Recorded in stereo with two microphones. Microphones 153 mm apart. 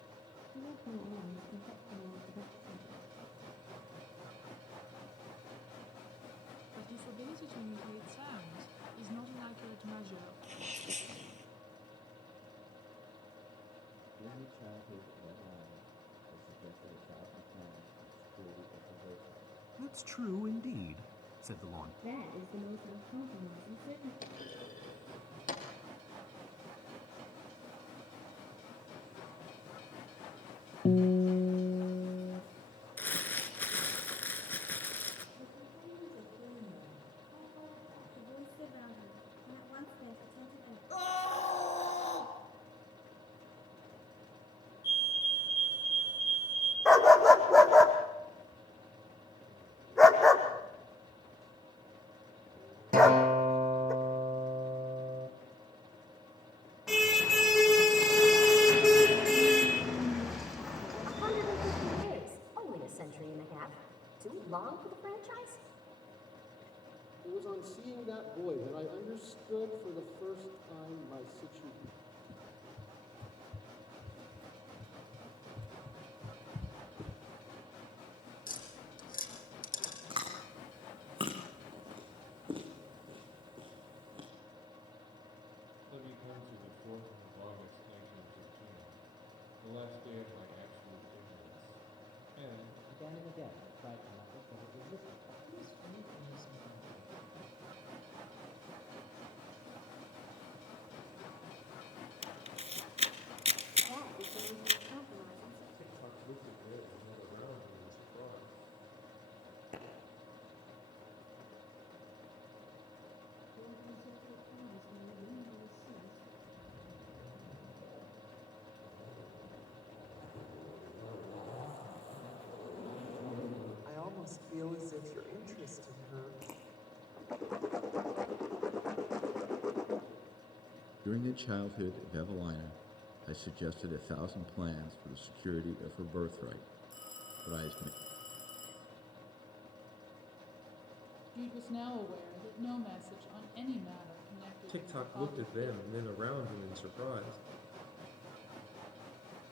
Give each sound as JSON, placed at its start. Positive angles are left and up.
{"t": 0.5, "sound": "a woman speaking", "side_deg": 25, "distance_m": 3.5}
{"t": 6.8, "sound": "a woman speaking", "side_deg": -35, "distance_m": 1.5}
{"t": 10.4, "sound": "a sneeze", "side_deg": -55, "distance_m": 4.0}
{"t": 14.2, "sound": "a man speaking", "side_deg": -35, "distance_m": 3.5}
{"t": 19.8, "sound": "a man speaking", "side_deg": -20, "distance_m": 1.0}
{"t": 22.0, "sound": "a woman speaking", "side_deg": -55, "distance_m": 2.5}
{"t": 24.2, "sound": "a clunk", "side_deg": 70, "distance_m": 4.0}
{"t": 30.9, "sound": "a guitar", "side_deg": 50, "distance_m": 0.8}
{"t": 33.0, "sound": "crumpling", "side_deg": 15, "distance_m": 2.0}
{"t": 35.4, "sound": "a woman speaking", "side_deg": -40, "distance_m": 8.5}
{"t": 38.2, "sound": "a woman speaking", "side_deg": 35, "distance_m": 3.0}
{"t": 40.9, "sound": "a scream", "side_deg": 50, "distance_m": 2.5}
{"t": 44.8, "sound": "a fire alarm", "side_deg": -20, "distance_m": 5.5}
{"t": 46.9, "sound": "a dog barking", "side_deg": 0, "distance_m": 3.5}
{"t": 52.9, "sound": "a guitar", "side_deg": -75, "distance_m": 7.0}
{"t": 56.9, "sound": "a car horn", "side_deg": 0, "distance_m": 5.0}
{"t": 61.0, "sound": "a woman speaking", "side_deg": -30, "distance_m": 7.5}
{"t": 67.2, "sound": "a man speaking", "side_deg": 0, "distance_m": 5.5}
{"t": 71.8, "sound": "a cupboard door", "side_deg": -35, "distance_m": 1.5}
{"t": 78.5, "sound": "tapping", "side_deg": 80, "distance_m": 5.0}
{"t": 80.1, "sound": "chewing", "side_deg": -35, "distance_m": 3.5}
{"t": 85.9, "sound": "a man speaking", "side_deg": -55, "distance_m": 6.5}
{"t": 92.9, "sound": "a man speaking", "side_deg": -5, "distance_m": 4.0}
{"t": 95.4, "sound": "a woman speaking", "side_deg": 75, "distance_m": 6.0}
{"t": 102.2, "sound": "a camera shutter", "side_deg": -50, "distance_m": 1.1}
{"t": 103.9, "sound": "a woman speaking", "side_deg": -15, "distance_m": 7.0}
{"t": 105.7, "sound": "a man speaking", "side_deg": 65, "distance_m": 8.0}
{"t": 109.7, "sound": "a clap", "side_deg": -70, "distance_m": 8.5}
{"t": 113.6, "sound": "a woman speaking", "side_deg": 50, "distance_m": 5.5}
{"t": 116.4, "sound": "a splash", "side_deg": 15, "distance_m": 9.0}
{"t": 118.8, "sound": "a zipper", "side_deg": 45, "distance_m": 6.0}
{"t": 123.8, "sound": "a woman speaking", "side_deg": -20, "distance_m": 8.0}
{"t": 126.4, "sound": "a whoosh", "side_deg": -5, "distance_m": 4.0}
{"t": 131.1, "sound": "a man speaking", "side_deg": -35, "distance_m": 1.4}
{"t": 136.9, "sound": "a phone ringing", "side_deg": -70, "distance_m": 4.0}
{"t": 141.3, "sound": "a woman speaking", "side_deg": 0, "distance_m": 4.5}
{"t": 144.7, "sound": "a man speaking", "side_deg": -35, "distance_m": 2.5}